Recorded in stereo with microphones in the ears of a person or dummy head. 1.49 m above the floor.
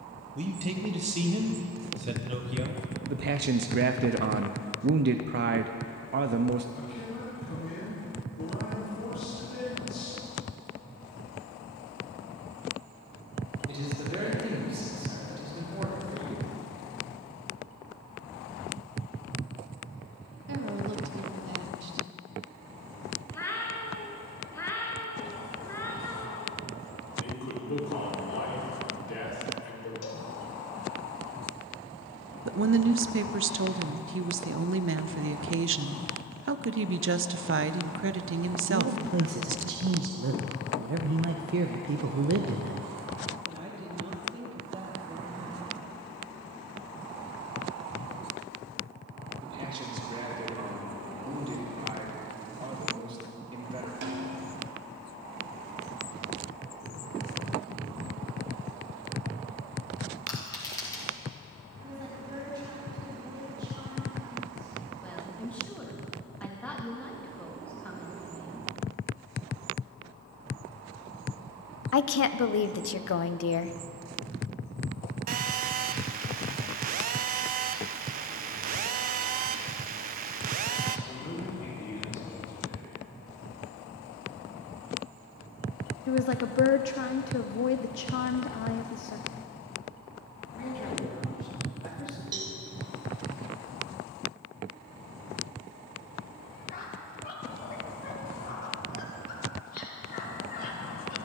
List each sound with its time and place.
0.3 s a man speaking: 35° right (ahead or behind), 1.3 m
3.1 s a man speaking: 55° right (ahead or behind), 0.5 m
6.8 s a man speaking: 85° left, 4.5 m
13.7 s a man speaking: 35° right (ahead or behind), 3 m
20.5 s a woman speaking: 70° right (ahead or behind), 1.9 m
23.3 s a cat meowing: 15° left (ahead or behind), 2 m
27.2 s a man speaking: 65° left (ahead or behind), 4 m
30.0 s a cowbell: 80° left, 2 m
32.5 s a woman speaking: 65° right (ahead or behind), 0.6 m
38.7 s a man speaking: 55° right (ahead or behind), 0.7 m
43.5 s a woman speaking: 35° right (ahead or behind), 2.5 m
49.4 s a man speaking: 35° right (ahead or behind), 3.5 m
54.0 s a snare drum: 60° right (ahead or behind), 2 m
60.3 s crushing: 20° left (ahead or behind), 3 m
61.8 s a woman speaking: 25° right (ahead or behind), 5.5 m
65.0 s a woman speaking: 5° left (ahead or behind), 2 m
71.9 s a woman speaking: 75° left (ahead or behind), 0.7 m
75.3 s a phone buzzing: 50° right (ahead or behind), 0.6 m
81.1 s a man speaking: 50° left (ahead or behind), 5 m
86.1 s a woman speaking: 65° left (ahead or behind), 0.5 m
90.5 s a man speaking: 45° left (ahead or behind), 2.5 m
92.3 s a cowbell: 25° right (ahead or behind), 2 m
96.7 s a squeak: 45° left (ahead or behind), 2.5 m